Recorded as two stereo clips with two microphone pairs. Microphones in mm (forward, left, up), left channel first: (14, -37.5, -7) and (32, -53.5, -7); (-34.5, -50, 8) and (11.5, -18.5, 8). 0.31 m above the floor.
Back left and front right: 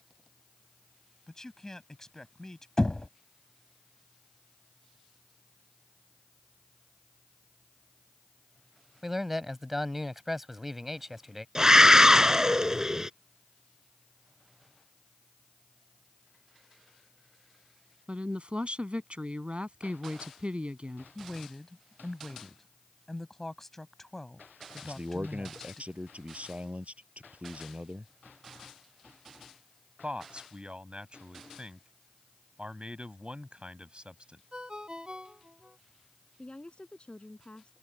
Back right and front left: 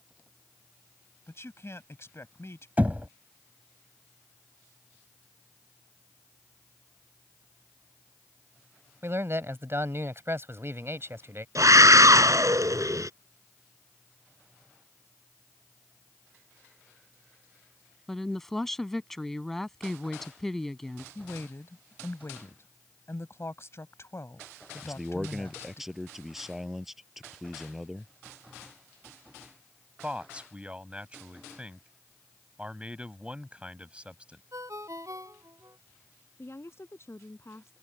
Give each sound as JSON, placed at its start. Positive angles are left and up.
{"t": 1.3, "sound": "a man speaking", "azimuth_deg": -155}
{"t": 2.8, "sound": "knocking", "azimuth_deg": 90}
{"t": 9.0, "sound": "a man speaking", "azimuth_deg": 35}
{"t": 11.6, "sound": "a scream", "azimuth_deg": 25}
{"t": 18.1, "sound": "a woman speaking", "azimuth_deg": -60}
{"t": 21.1, "sound": "a woman speaking", "azimuth_deg": -140}
{"t": 24.8, "sound": "a man speaking", "azimuth_deg": -50}
{"t": 30.0, "sound": "a man speaking", "azimuth_deg": -30}
{"t": 34.5, "sound": "a ringtone", "azimuth_deg": 15}
{"t": 36.4, "sound": "a woman speaking", "azimuth_deg": 180}